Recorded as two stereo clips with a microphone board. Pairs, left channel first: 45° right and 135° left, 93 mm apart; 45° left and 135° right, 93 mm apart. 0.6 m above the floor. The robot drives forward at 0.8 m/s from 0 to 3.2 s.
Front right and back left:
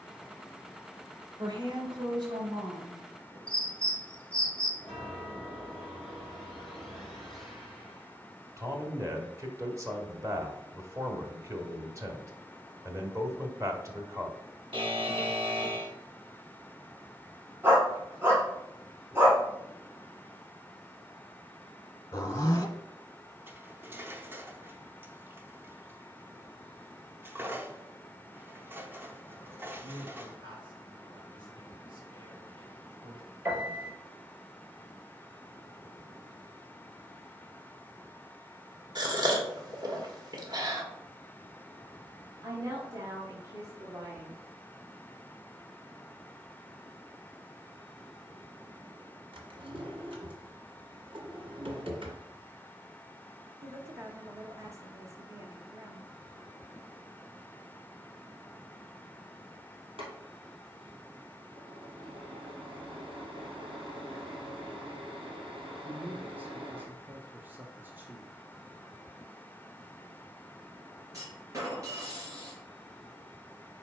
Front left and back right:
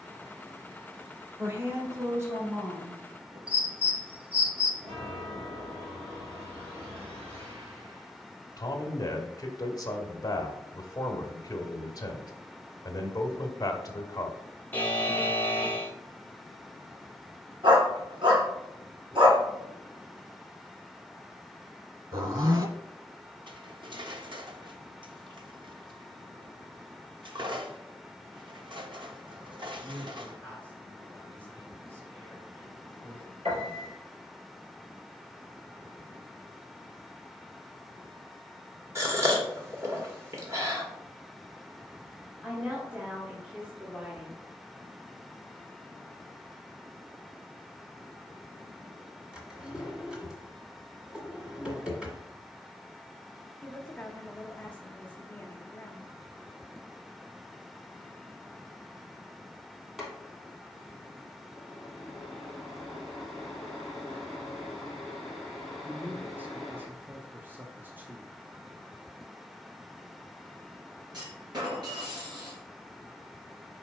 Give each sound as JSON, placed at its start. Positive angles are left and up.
{"t": 1.4, "sound": "a woman speaking", "azimuth_deg": 165, "distance_m": 1.8}
{"t": 3.5, "sound": "a bird", "azimuth_deg": -125, "distance_m": 1.1}
{"t": 4.8, "sound": "a chime", "azimuth_deg": -140, "distance_m": 3.0}
{"t": 8.6, "sound": "a man speaking", "azimuth_deg": 85, "distance_m": 1.1}
{"t": 14.7, "sound": "a buzzer", "azimuth_deg": 115, "distance_m": 1.0}
{"t": 17.6, "sound": "a dog barking", "azimuth_deg": -160, "distance_m": 2.0}
{"t": 22.1, "sound": "a zipper", "azimuth_deg": -100, "distance_m": 1.0}
{"t": 23.5, "sound": "cutlery clinking", "azimuth_deg": -160, "distance_m": 0.6}
{"t": 29.8, "sound": "a man speaking", "azimuth_deg": 155, "distance_m": 3.0}
{"t": 33.5, "sound": "a piano", "azimuth_deg": -155, "distance_m": 3.0}
{"t": 39.0, "sound": "a gasp", "azimuth_deg": 170, "distance_m": 1.4}
{"t": 42.4, "sound": "a woman speaking", "azimuth_deg": 155, "distance_m": 1.1}
{"t": 49.3, "sound": "a drawer", "azimuth_deg": 145, "distance_m": 1.4}
{"t": 53.6, "sound": "a woman speaking", "azimuth_deg": 110, "distance_m": 1.0}
{"t": 60.0, "sound": "boiling", "azimuth_deg": 140, "distance_m": 2.5}
{"t": 65.8, "sound": "a man speaking", "azimuth_deg": 180, "distance_m": 0.6}
{"t": 71.1, "sound": "a clunk", "azimuth_deg": -175, "distance_m": 3.0}